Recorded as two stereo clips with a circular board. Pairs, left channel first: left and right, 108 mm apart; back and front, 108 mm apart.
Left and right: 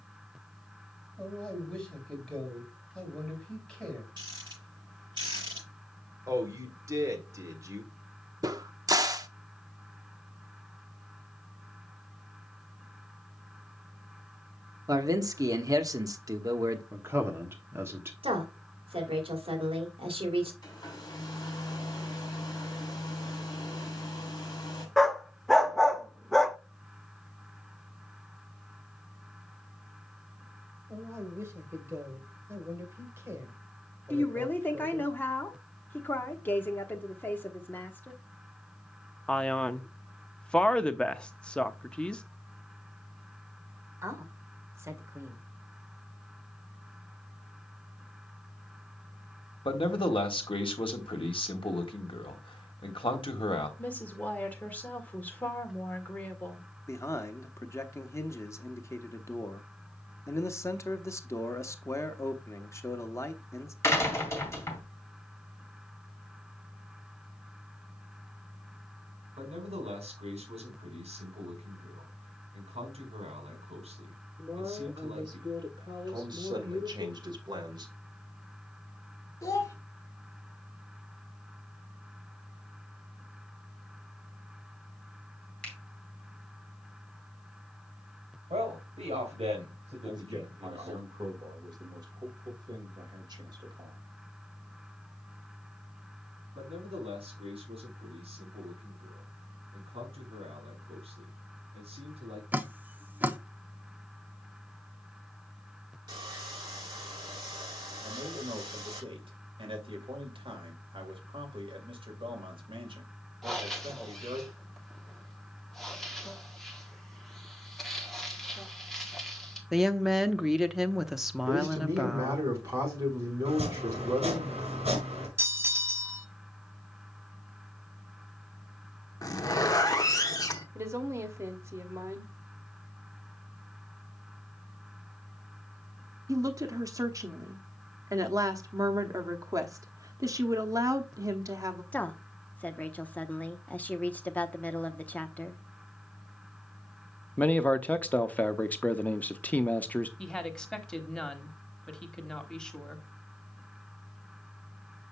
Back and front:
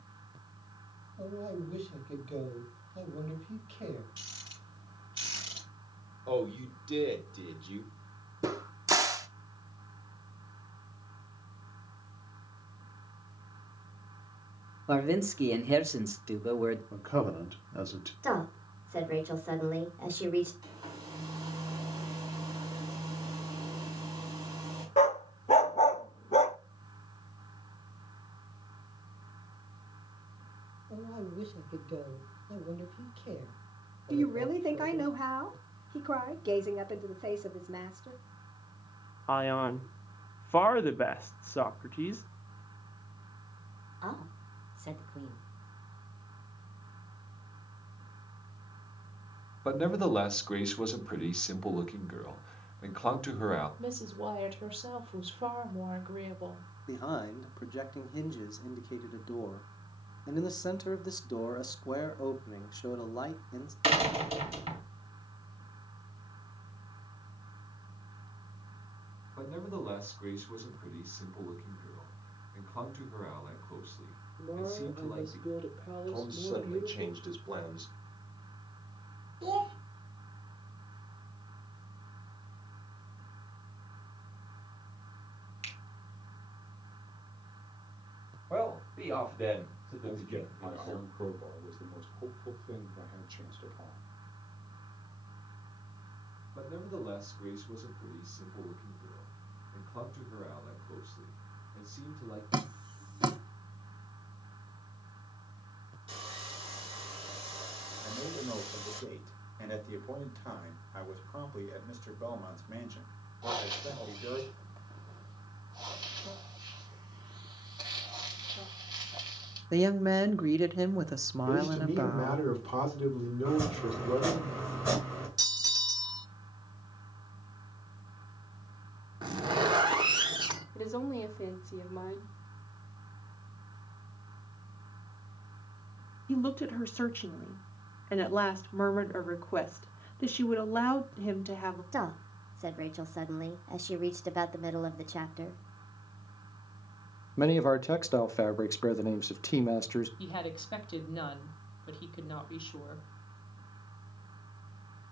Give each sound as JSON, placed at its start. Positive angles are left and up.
{"t": 1.2, "sound": "a man speaking", "azimuth_deg": 5, "distance_m": 4.0}
{"t": 4.2, "sound": "a rattle", "azimuth_deg": -40, "distance_m": 6.0}
{"t": 6.3, "sound": "a man speaking", "azimuth_deg": -30, "distance_m": 1.7}
{"t": 8.4, "sound": "a crack", "azimuth_deg": -50, "distance_m": 0.6}
{"t": 14.9, "sound": "a man speaking", "azimuth_deg": -55, "distance_m": 1.0}
{"t": 16.9, "sound": "a man speaking", "azimuth_deg": -40, "distance_m": 1.2}
{"t": 18.2, "sound": "a woman speaking", "azimuth_deg": -70, "distance_m": 2.5}
{"t": 20.6, "sound": "a hair dryer", "azimuth_deg": 45, "distance_m": 2.5}
{"t": 25.0, "sound": "a dog barking", "azimuth_deg": 180, "distance_m": 0.5}
{"t": 30.9, "sound": "a man speaking", "azimuth_deg": -25, "distance_m": 2.0}
{"t": 34.1, "sound": "a woman speaking", "azimuth_deg": 25, "distance_m": 1.0}
{"t": 39.3, "sound": "a man speaking", "azimuth_deg": 155, "distance_m": 0.6}
{"t": 44.0, "sound": "a woman speaking", "azimuth_deg": -25, "distance_m": 1.5}
{"t": 49.6, "sound": "a man speaking", "azimuth_deg": 100, "distance_m": 1.3}
{"t": 53.8, "sound": "a woman speaking", "azimuth_deg": 15, "distance_m": 1.8}
{"t": 56.9, "sound": "a man speaking", "azimuth_deg": 145, "distance_m": 0.9}
{"t": 63.8, "sound": "a door slam", "azimuth_deg": 25, "distance_m": 2.0}
{"t": 69.4, "sound": "a man speaking", "azimuth_deg": -70, "distance_m": 3.5}
{"t": 74.4, "sound": "a woman speaking", "azimuth_deg": -40, "distance_m": 6.0}
{"t": 76.1, "sound": "a man speaking", "azimuth_deg": -45, "distance_m": 2.5}
{"t": 79.4, "sound": "a child speaking", "azimuth_deg": 30, "distance_m": 1.3}
{"t": 85.6, "sound": "a finger snap", "azimuth_deg": 10, "distance_m": 3.0}
{"t": 88.5, "sound": "a man speaking", "azimuth_deg": -85, "distance_m": 2.5}
{"t": 90.0, "sound": "a man speaking", "azimuth_deg": -45, "distance_m": 2.5}
{"t": 96.5, "sound": "a man speaking", "azimuth_deg": -55, "distance_m": 4.5}
{"t": 102.5, "sound": "dripping", "azimuth_deg": -25, "distance_m": 0.7}
{"t": 106.1, "sound": "sawing", "azimuth_deg": -35, "distance_m": 6.0}
{"t": 108.0, "sound": "a man speaking", "azimuth_deg": -60, "distance_m": 2.5}
{"t": 113.4, "sound": "breathing", "azimuth_deg": 5, "distance_m": 1.4}
{"t": 119.7, "sound": "a woman speaking", "azimuth_deg": -5, "distance_m": 0.7}
{"t": 121.5, "sound": "a man speaking", "azimuth_deg": -25, "distance_m": 5.0}
{"t": 123.5, "sound": "chopping", "azimuth_deg": -65, "distance_m": 5.5}
{"t": 125.4, "sound": "a bell", "azimuth_deg": -35, "distance_m": 0.6}
{"t": 129.2, "sound": "a zipper", "azimuth_deg": 40, "distance_m": 0.8}
{"t": 130.8, "sound": "a woman speaking", "azimuth_deg": -140, "distance_m": 1.2}
{"t": 136.3, "sound": "a woman speaking", "azimuth_deg": -125, "distance_m": 1.0}
{"t": 141.9, "sound": "a woman speaking", "azimuth_deg": 30, "distance_m": 0.7}
{"t": 147.4, "sound": "a man speaking", "azimuth_deg": 150, "distance_m": 0.6}
{"t": 150.2, "sound": "a woman speaking", "azimuth_deg": 170, "distance_m": 1.3}